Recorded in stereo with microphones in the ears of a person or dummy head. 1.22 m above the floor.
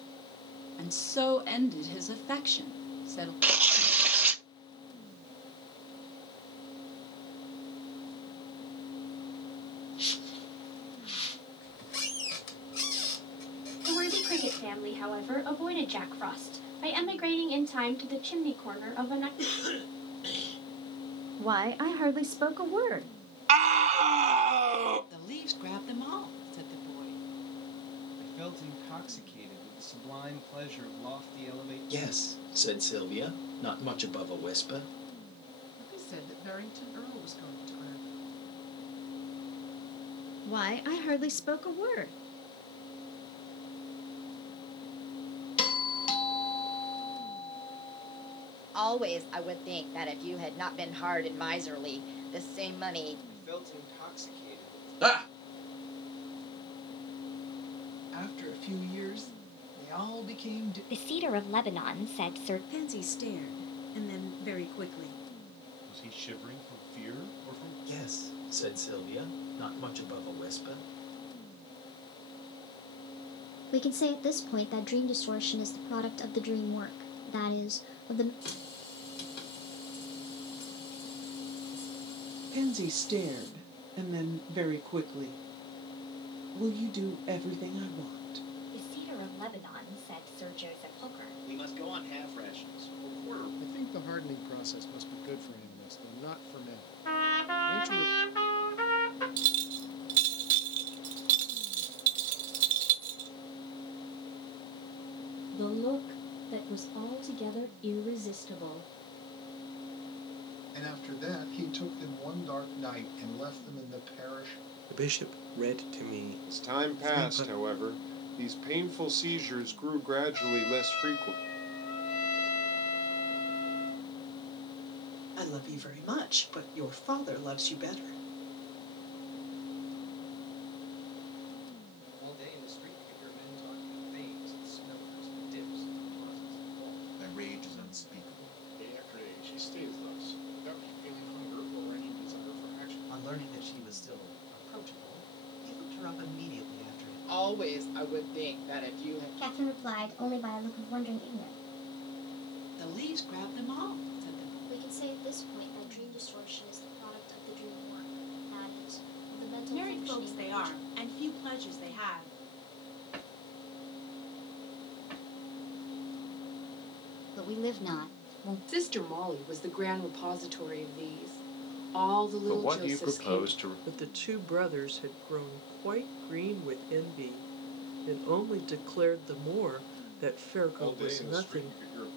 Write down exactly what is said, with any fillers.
And so ended his affection, said The worthy Cricket family, however, avoided Jack Frost by emigrating in time to the chimney corner of an... Why, I hardly spoke a word. Oh! The leaves grabbed them all, said the boy. I felt intoxicated with the sublime pleasure of lofty elevation. Yes, said Sylvia, not much above a whisper. They said that Barrington Erle was going to Earth. Why, I hardly spoke a word. Always, I would think that if you had not been hard and miserly, this same money... I felt intoxicated. Ah! After a few years, they all became... The cedar of Lebanon, said Sir... Pansy stared, and then very quickly. Was he shivering from fear or from... Yes, said Sylvia, not much above a whisper. We can say at this point that dream distortion is the product of the dream work. That is, of the... Pansy stared, and then very quickly. Will you do everything I want? The cedar of Lebanon, said Sir Joseph Hooker. We must go on half rations, or quarter. I think the hardening process must be good for animals, though not for men. Nature... The look that was altogether irresistible. And after that, he took them one dark night and left them in the parish. The bishop read to me. As time passed, however, these painful seizures grew gradually less frequent. I love you very much, but your father loves you better. All day in the street, you hear men talking of veins and smokers and dips and deposits and walls. Their rage is unspeakable. Day after day, she stayed with us, without feeling hunger or any desire for action. On learning that she was still approachable, he looked her up immediately after it. Always, I would think that if you had... Catherine replied, only by a look of wondering ignorance. The leaves grabbed them all, said the boy. We can say at this point that dream distortion is the product of the dream work. That is, of the mental married folks they are, and few pleasures they have. But we live not. Well, Sister Molly was the grand repository of these. All the little Josephs. But what do you propose to... But the two brothers had grown quite green with envy, and only declared the more that Ferko was nothing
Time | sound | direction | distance
0.8 | a woman speaking | 15° left (ahead or behind) | 1.0 m
3.4 | tearing paper | 10° right (ahead or behind) | 0.5 m
9.9 | a whoosh | 35° left (ahead or behind) | 0.7 m
11.6 | a squeak | 60° left (ahead or behind) | 1.7 m
13.9 | a woman speaking | centre (ahead or behind) | 3 m
19.4 | a cough | 35° left (ahead or behind) | 1.8 m
21.4 | a woman speaking | 20° right (ahead or behind) | 0.6 m
23.5 | a scream | 35° right (ahead or behind) | 0.7 m
25.1 | a woman speaking | 45° left (ahead or behind) | 0.9 m
28.2 | a man speaking | 5° right (ahead or behind) | 3.5 m
31.9 | a man speaking | 30° left (ahead or behind) | 1.3 m
35.8 | a woman speaking | 60° left (ahead or behind) | 2.5 m
40.5 | a woman speaking | 45° left (ahead or behind) | 0.7 m
45.6 | a doorbell | 25° left (ahead or behind) | 0.5 m
48.7 | a woman speaking | 5° right (ahead or behind) | 0.6 m
53.3 | a man speaking | 15° left (ahead or behind) | 3 m
55.0 | a shout | centre (ahead or behind) | 0.6 m
58.1 | a woman speaking | 25° left (ahead or behind) | 3.5 m
60.9 | a woman speaking | 35° left (ahead or behind) | 0.5 m
62.7 | a woman speaking | 50° left (ahead or behind) | 0.6 m
65.9 | a man speaking | 5° right (ahead or behind) | 2 m
67.9 | a man speaking | 85° left | 1.7 m
73.7 | a woman speaking | 50° left (ahead or behind) | 0.5 m
78.4 | a running tap | 55° left (ahead or behind) | 2 m
82.5 | a woman speaking | 30° right (ahead or behind) | 0.5 m
88.7 | a woman speaking | 20° left (ahead or behind) | 3.5 m
91.5 | a man speaking | 25° left (ahead or behind) | 3 m
93.6 | a man speaking | 45° left (ahead or behind) | 0.5 m
97.0 | a trumpet | 15° left (ahead or behind) | 2.5 m
99.4 | a clink | 45° right (ahead or behind) | 0.7 m
105.5 | a woman speaking | 30° left (ahead or behind) | 1.2 m
110.7 | a man speaking | 25° left (ahead or behind) | 3.5 m
114.9 | a man speaking | 65° right (ahead or behind) | 0.7 m
116.5 | a man speaking | 20° right (ahead or behind) | 0.8 m
120.3 | a trumpet | 60° left (ahead or behind) | 1.5 m
125.4 | a woman speaking | 20° left (ahead or behind) | 2.5 m
132.2 | a man speaking | 55° left (ahead or behind) | 2 m
137.2 | a man speaking | 60° left (ahead or behind) | 2 m
138.8 | a man speaking | 35° left (ahead or behind) | 3 m
143.1 | a man speaking | 35° left (ahead or behind) | 4 m
147.3 | a woman speaking | 40° left (ahead or behind) | 2.5 m
149.4 | a woman speaking | 20° left (ahead or behind) | 1.2 m
152.8 | a woman speaking | 50° left (ahead or behind) | 2.0 m
154.7 | a woman speaking | 80° left | 1.8 m
159.7 | a woman speaking | 25° left (ahead or behind) | 3 m
163.1 | a drawer | 10° right (ahead or behind) | 1.3 m
167.4 | a woman speaking | 20° left (ahead or behind) | 0.6 m
168.7 | a woman speaking | 5° left (ahead or behind) | 1.6 m
172.5 | a man speaking | 30° left (ahead or behind) | 0.7 m
173.9 | a woman speaking | 60° right (ahead or behind) | 0.7 m
180.8 | a man speaking | 25° left (ahead or behind) | 3 m